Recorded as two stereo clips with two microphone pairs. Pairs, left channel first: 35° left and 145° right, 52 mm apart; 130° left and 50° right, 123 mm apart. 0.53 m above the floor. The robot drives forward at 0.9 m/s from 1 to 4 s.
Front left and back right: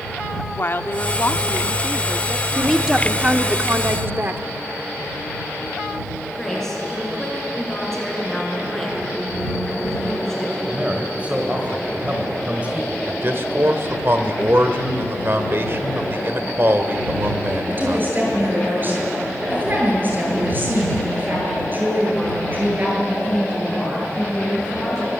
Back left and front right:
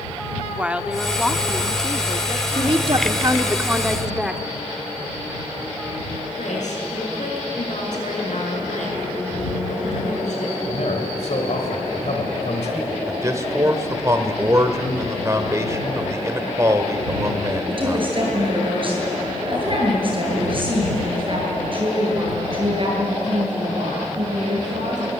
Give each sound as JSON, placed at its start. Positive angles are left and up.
{"t": 0.6, "sound": "a woman speaking", "azimuth_deg": 30, "distance_m": 0.9}
{"t": 2.5, "sound": "a woman speaking", "azimuth_deg": -55, "distance_m": 1.4}
{"t": 6.3, "sound": "a woman speaking", "azimuth_deg": 115, "distance_m": 7.0}
{"t": 10.7, "sound": "a man speaking", "azimuth_deg": 150, "distance_m": 3.0}
{"t": 13.1, "sound": "a man speaking", "azimuth_deg": -110, "distance_m": 1.9}
{"t": 17.7, "sound": "a woman speaking", "azimuth_deg": -95, "distance_m": 8.5}
{"t": 23.0, "sound": "a woman speaking", "azimuth_deg": -60, "distance_m": 9.5}